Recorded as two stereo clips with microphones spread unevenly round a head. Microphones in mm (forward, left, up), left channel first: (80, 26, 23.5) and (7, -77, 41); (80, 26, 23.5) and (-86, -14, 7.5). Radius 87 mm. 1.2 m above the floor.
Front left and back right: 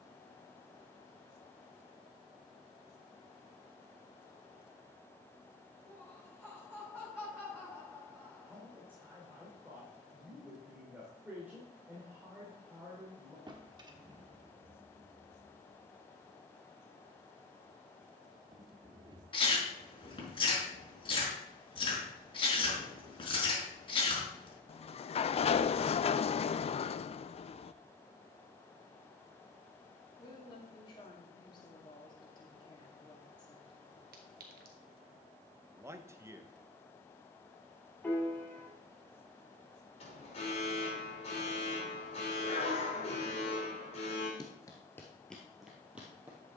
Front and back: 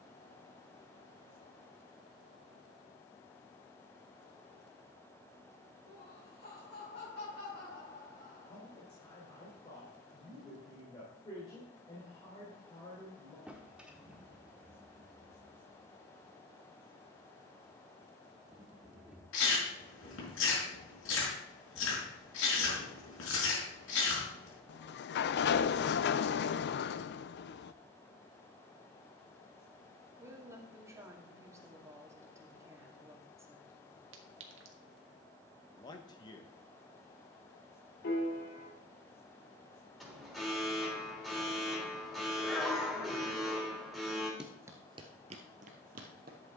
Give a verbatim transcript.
Frigid and hard-hearted woman. Wouldn't nothing trying to use the walls but take care of what it's like. Light year.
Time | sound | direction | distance
5.8 | laughter | 45° right | 7.5 m
8.5 | a man speaking | 50° right | 3.5 m
13.5 | a drawer | 80° right | 1.2 m
19.3 | chewing | 5° left | 5 m
24.7 | a sliding door | 30° left | 0.5 m
30.2 | a woman speaking | 120° left | 2 m
34.1 | a clink | 150° right | 1.4 m
35.7 | a man speaking | 55° right | 1.3 m
38.0 | a piano | 20° right | 3 m
40.0 | an alarm | 105° left | 3 m
44.4 | running footsteps | 100° left | 1.3 m